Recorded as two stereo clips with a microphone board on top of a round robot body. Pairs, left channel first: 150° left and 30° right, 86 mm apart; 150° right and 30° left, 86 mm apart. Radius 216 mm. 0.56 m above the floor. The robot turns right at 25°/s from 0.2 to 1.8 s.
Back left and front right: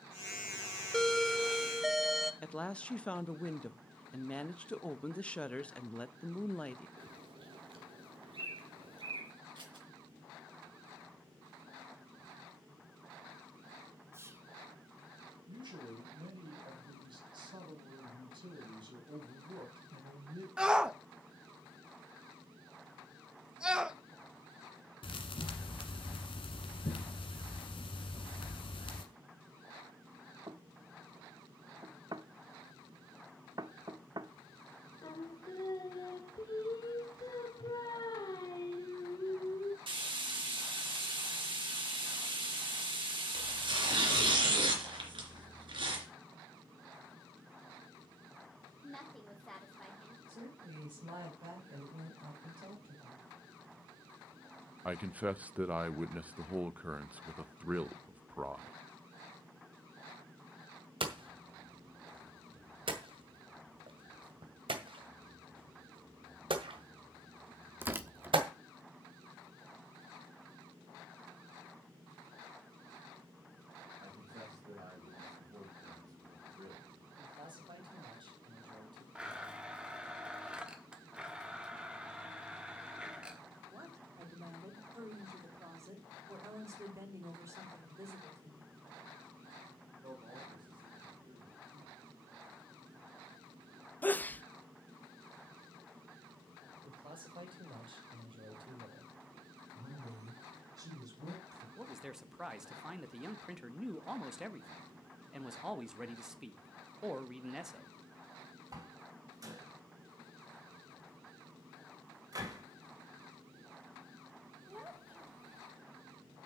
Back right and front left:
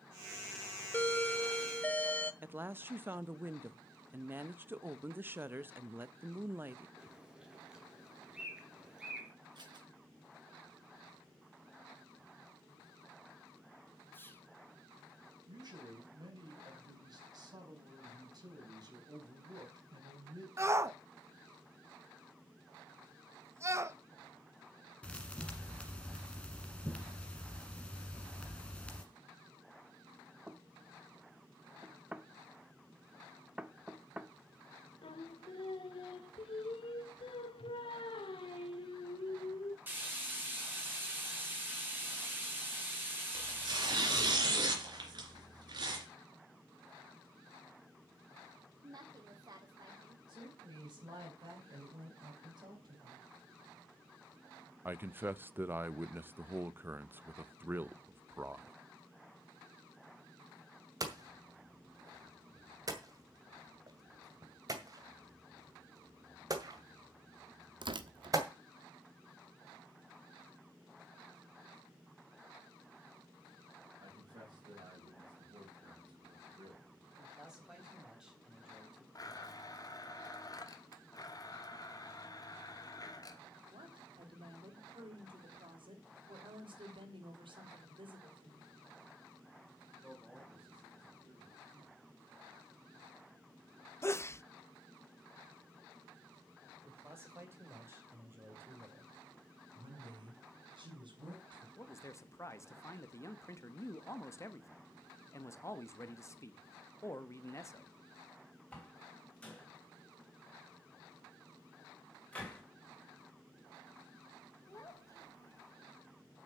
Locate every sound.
0.9 s a doorbell: 135° right, 1.2 m; by 2.3 s 115° right, 1.2 m
2.4 s a woman speaking: 80° left, 0.8 m
7.0 s a bird: 50° right, 2 m
9.6 s scissors: 5° right, 3.5 m
14.1 s whispering: 90° right, 1.6 m
15.5 s a man speaking: 5° right, 4.5 m
20.6 s a shout: 40° left, 1.0 m
25.0 s a thud: 130° left, 1.2 m
30.5 s knocking: 45° right, 1.1 m
35.0 s singing: 165° right, 0.7 m
39.9 s frying: 40° right, 5 m
43.3 s tearing paper: 5° right, 3 m
48.8 s a woman speaking: 65° left, 2 m
50.3 s a woman speaking: 5° right, 4 m
54.9 s a man speaking: 15° left, 0.7 m
61.0 s hammering: 15° right, 2.0 m
67.8 s tearing paper: 35° left, 1.4 m
74.0 s a man speaking: straight ahead, 5 m
77.2 s a man speaking: 50° right, 4.5 m
79.2 s a blender: 110° right, 1.9 m
83.7 s a woman speaking: 25° left, 3.5 m
90.0 s a man speaking: 55° right, 4 m
94.0 s a sneeze: 160° right, 0.7 m
96.8 s a man speaking: 30° right, 3.5 m
99.7 s a woman speaking: 10° left, 5 m
101.8 s a man speaking: 110° right, 1.4 m
108.7 s a door slam: 75° right, 3 m
114.7 s a child speaking: 100° right, 2.5 m